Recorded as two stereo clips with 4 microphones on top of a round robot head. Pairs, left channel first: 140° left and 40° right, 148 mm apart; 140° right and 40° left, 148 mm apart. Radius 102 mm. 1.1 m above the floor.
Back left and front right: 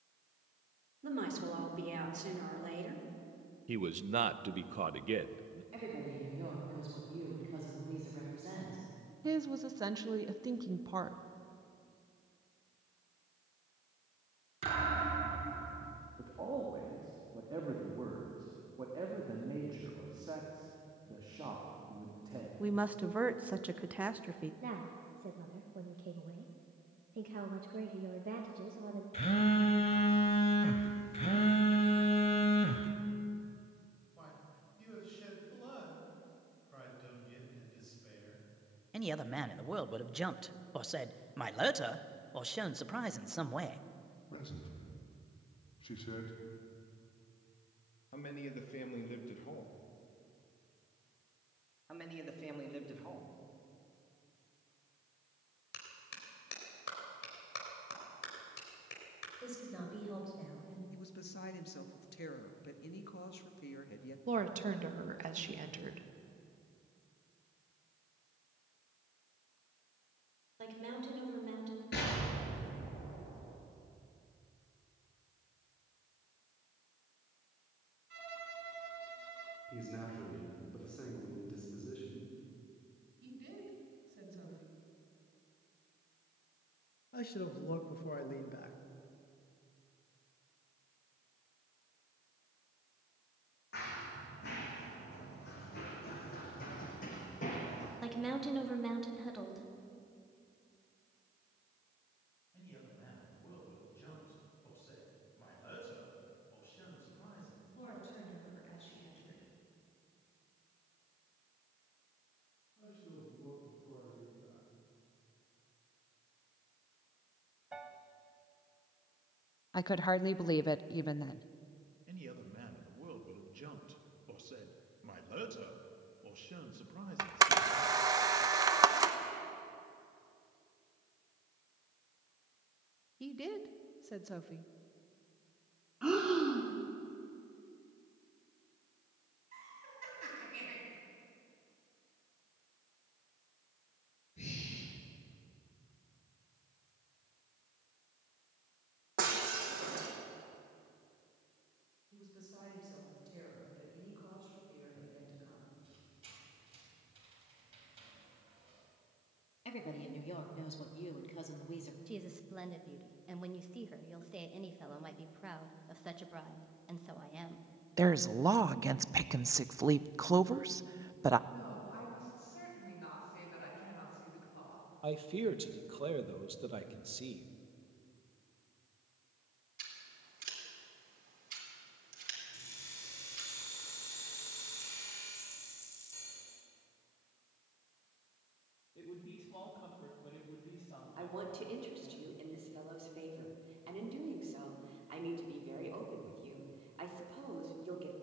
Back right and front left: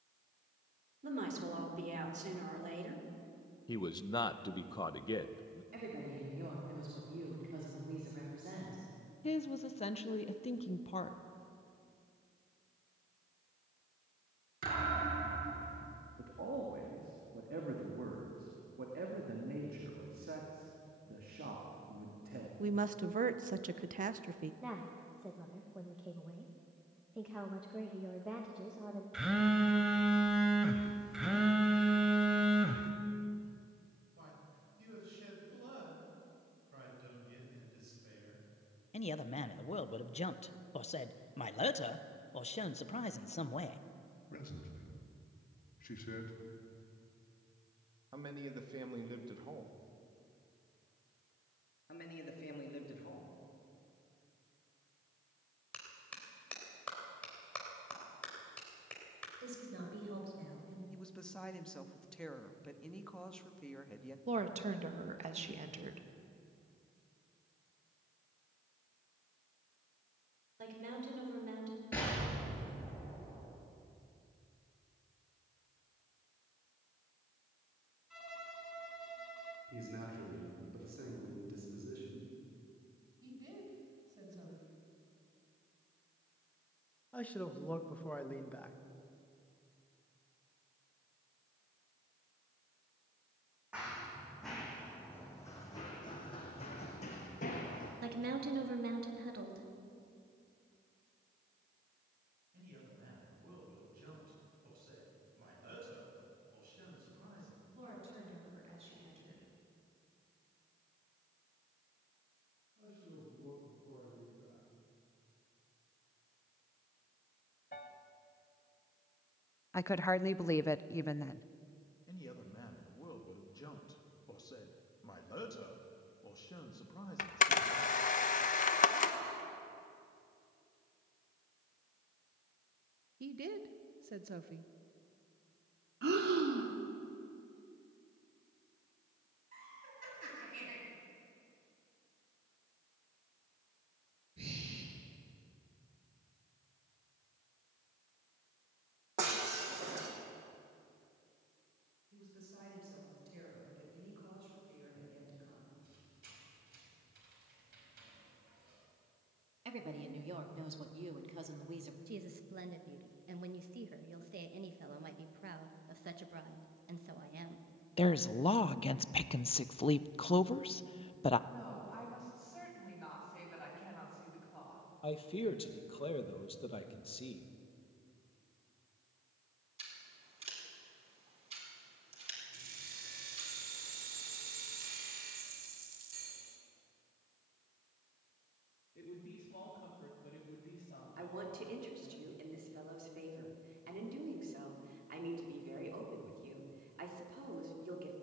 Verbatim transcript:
The mice will all be out sooner or later. He was not to be caught again. His was essentially a thinking part. But always, whatever the words, whatever the nature of sex, the shock would We tell. must avert such a catastrophe. Now, said Mother when we came away, think how much greater your advantages are than. Why, you have shed blood, cried Damietta in despair. Any other man in the world would have jumped, or said, "My Lurter," or shown surprise in some way. Presently, she said, How many of the family lived at home? How many of the family lived at home? This could not be helped now, and He was beside himself with terror, but any cause for fear had yet. Laura turned to her as she entered. Like mountain over mountain. He's naturally but a cynical disposition. He did, said Zoe. I should have looked before I leaned back. Like mountain over mountain huddled. Any other man in the world would have jumped, or said, "My Lurter," or shown surprise in. Laura turned to her as she entered. I should have looked before I leaned back. I could hardly believe it even then. Any other man in the world would have jumped, or said, "My Lurter," or shown surprise in seeing her. He did, said Sophie. He was beside himself with terror, but any cause for fear had yet to come. Everybody in New York knows what you and Cousin Louise are. She is a splendid beauty, and when you see her, you'll say any fellow might be proud of such a bride, and so I am. There is a law against picking six-leaved clovers, but I. No, I must certainly not say that I cannot see the cloth. I fear to declare those that I can see. It would be small comfort, but it would be some. I want to interest you in this fellow's favor, and in doing so, I mean to be very open with you. I suppose you'll give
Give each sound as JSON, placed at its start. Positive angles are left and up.
{"t": 1.0, "sound": "a woman speaking", "azimuth_deg": 0, "distance_m": 3.0}
{"t": 3.7, "sound": "a man speaking", "azimuth_deg": -75, "distance_m": 0.8}
{"t": 5.7, "sound": "a woman speaking", "azimuth_deg": 10, "distance_m": 3.5}
{"t": 9.2, "sound": "a woman speaking", "azimuth_deg": -100, "distance_m": 0.9}
{"t": 14.6, "sound": "a thud", "azimuth_deg": 10, "distance_m": 9.0}
{"t": 16.2, "sound": "a man speaking", "azimuth_deg": 25, "distance_m": 2.5}
{"t": 22.6, "sound": "a woman speaking", "azimuth_deg": 40, "distance_m": 0.9}
{"t": 24.6, "sound": "a woman speaking", "azimuth_deg": -45, "distance_m": 1.5}
{"t": 29.1, "sound": "a phone buzzing", "azimuth_deg": 125, "distance_m": 0.9}
{"t": 34.2, "sound": "a man speaking", "azimuth_deg": 50, "distance_m": 7.5}
{"t": 38.9, "sound": "a man speaking", "azimuth_deg": -125, "distance_m": 0.9}
{"t": 44.3, "sound": "a man speaking", "azimuth_deg": -165, "distance_m": 2.5}
{"t": 48.1, "sound": "a man speaking", "azimuth_deg": 100, "distance_m": 1.6}
{"t": 51.9, "sound": "a man speaking", "azimuth_deg": -125, "distance_m": 3.0}
{"t": 55.7, "sound": "a clap", "azimuth_deg": 140, "distance_m": 3.5}
{"t": 59.4, "sound": "a woman speaking", "azimuth_deg": 45, "distance_m": 4.5}
{"t": 60.9, "sound": "a woman speaking", "azimuth_deg": 135, "distance_m": 1.3}
{"t": 64.3, "sound": "a woman speaking", "azimuth_deg": -5, "distance_m": 1.5}
{"t": 70.6, "sound": "a woman speaking", "azimuth_deg": 5, "distance_m": 5.0}
{"t": 71.9, "sound": "an explosion", "azimuth_deg": 140, "distance_m": 7.0}
{"t": 78.1, "sound": "a violin", "azimuth_deg": -45, "distance_m": 3.5}
{"t": 79.7, "sound": "a man speaking", "azimuth_deg": 55, "distance_m": 4.5}
{"t": 83.2, "sound": "a woman speaking", "azimuth_deg": -25, "distance_m": 5.0}
{"t": 87.1, "sound": "a man speaking", "azimuth_deg": 140, "distance_m": 1.4}
{"t": 93.7, "sound": "running footsteps", "azimuth_deg": 125, "distance_m": 4.5}
{"t": 98.0, "sound": "a woman speaking", "azimuth_deg": 50, "distance_m": 2.5}
{"t": 102.5, "sound": "a man speaking", "azimuth_deg": 65, "distance_m": 9.0}
{"t": 107.8, "sound": "a woman speaking", "azimuth_deg": 90, "distance_m": 9.5}
{"t": 112.8, "sound": "a man speaking", "azimuth_deg": 65, "distance_m": 9.0}
{"t": 117.7, "sound": "a piano", "azimuth_deg": -120, "distance_m": 1.1}
{"t": 119.7, "sound": "a woman speaking", "azimuth_deg": 170, "distance_m": 0.5}
{"t": 122.1, "sound": "a man speaking", "azimuth_deg": -75, "distance_m": 1.5}
{"t": 127.2, "sound": "a camera shutter", "azimuth_deg": -105, "distance_m": 0.9}
{"t": 133.2, "sound": "a woman speaking", "azimuth_deg": 50, "distance_m": 0.9}
{"t": 136.0, "sound": "breathing", "azimuth_deg": 45, "distance_m": 1.9}
{"t": 139.5, "sound": "laughter", "azimuth_deg": 5, "distance_m": 10.0}
{"t": 144.4, "sound": "breathing", "azimuth_deg": 90, "distance_m": 3.5}
{"t": 149.2, "sound": "breaking glass", "azimuth_deg": -5, "distance_m": 5.0}
{"t": 152.1, "sound": "a woman speaking", "azimuth_deg": 25, "distance_m": 6.5}
{"t": 155.8, "sound": "a squeak", "azimuth_deg": 15, "distance_m": 5.0}
{"t": 159.7, "sound": "a woman speaking", "azimuth_deg": 90, "distance_m": 1.8}
{"t": 162.1, "sound": "a woman speaking", "azimuth_deg": 45, "distance_m": 1.5}
{"t": 168.0, "sound": "a woman speaking", "azimuth_deg": -105, "distance_m": 0.6}
{"t": 171.5, "sound": "a woman speaking", "azimuth_deg": 130, "distance_m": 8.5}
{"t": 175.0, "sound": "a man speaking", "azimuth_deg": -90, "distance_m": 1.3}
{"t": 179.8, "sound": "scissors", "azimuth_deg": -10, "distance_m": 4.5}
{"t": 182.5, "sound": "keys jangling", "azimuth_deg": 65, "distance_m": 2.5}
{"t": 188.9, "sound": "a woman speaking", "azimuth_deg": -170, "distance_m": 3.0}
{"t": 191.2, "sound": "a woman speaking", "azimuth_deg": 15, "distance_m": 3.5}